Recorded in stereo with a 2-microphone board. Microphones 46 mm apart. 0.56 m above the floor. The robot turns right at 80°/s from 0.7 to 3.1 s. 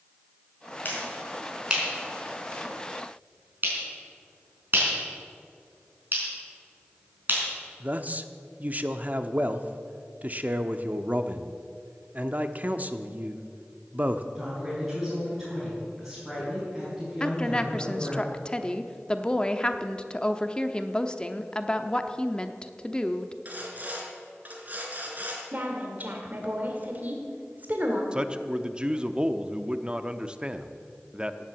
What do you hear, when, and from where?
0.8 s a finger snap: 50° left (ahead or behind), 4 m; by 7.4 s 50° right (ahead or behind), 4 m
7.8 s a man speaking: 40° right (ahead or behind), 0.8 m
14.3 s a woman speaking: centre (ahead or behind), 5 m
17.2 s a woman speaking: 20° left (ahead or behind), 0.8 m
23.4 s sawing: 40° right (ahead or behind), 3 m
25.5 s a woman speaking: 40° right (ahead or behind), 2 m
28.1 s a man speaking: 25° right (ahead or behind), 0.6 m